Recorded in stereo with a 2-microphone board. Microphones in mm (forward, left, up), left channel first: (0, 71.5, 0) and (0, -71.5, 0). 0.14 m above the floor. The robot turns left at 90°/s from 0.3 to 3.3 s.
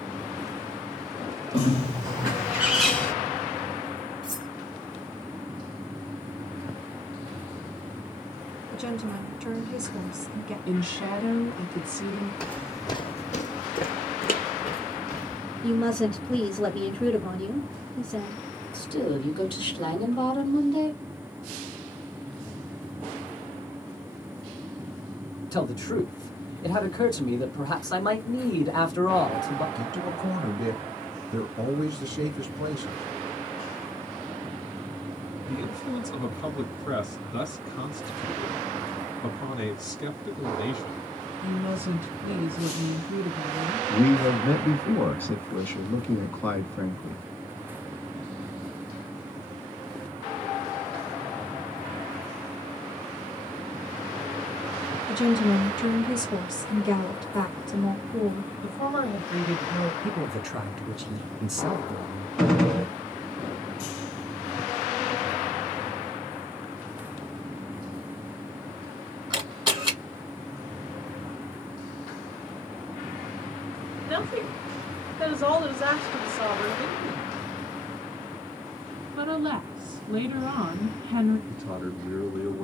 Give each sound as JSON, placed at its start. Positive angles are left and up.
{"t": 1.5, "sound": "a bird", "azimuth_deg": -70, "distance_m": 2.0}
{"t": 4.2, "sound": "cutlery clinking", "side_deg": -30, "distance_m": 0.9}
{"t": 8.7, "sound": "a woman speaking", "side_deg": -5, "distance_m": 1.1}
{"t": 10.7, "sound": "a woman speaking", "side_deg": 30, "distance_m": 1.2}
{"t": 12.4, "sound": "footsteps", "side_deg": 5, "distance_m": 0.6}
{"t": 15.6, "sound": "a woman speaking", "side_deg": 5, "distance_m": 1.3}
{"t": 18.7, "sound": "a woman speaking", "side_deg": 35, "distance_m": 1.6}
{"t": 25.5, "sound": "a man speaking", "side_deg": 30, "distance_m": 1.4}
{"t": 29.8, "sound": "a man speaking", "side_deg": -25, "distance_m": 1.7}
{"t": 35.5, "sound": "a man speaking", "side_deg": 30, "distance_m": 1.5}
{"t": 41.4, "sound": "a woman speaking", "side_deg": -15, "distance_m": 1.2}
{"t": 43.9, "sound": "a man speaking", "side_deg": 15, "distance_m": 1.1}
{"t": 55.1, "sound": "a woman speaking", "side_deg": 30, "distance_m": 1.8}
{"t": 58.6, "sound": "a woman speaking", "side_deg": 30, "distance_m": 1.9}
{"t": 60.0, "sound": "a man speaking", "side_deg": -5, "distance_m": 1.2}
{"t": 62.4, "sound": "a gunshot", "side_deg": 5, "distance_m": 1.3}
{"t": 69.3, "sound": "a camera shutter", "side_deg": -30, "distance_m": 1.9}
{"t": 74.1, "sound": "a woman speaking", "side_deg": -15, "distance_m": 1.8}
{"t": 79.2, "sound": "a woman speaking", "side_deg": -30, "distance_m": 1.4}
{"t": 81.5, "sound": "a man speaking", "side_deg": -10, "distance_m": 2.0}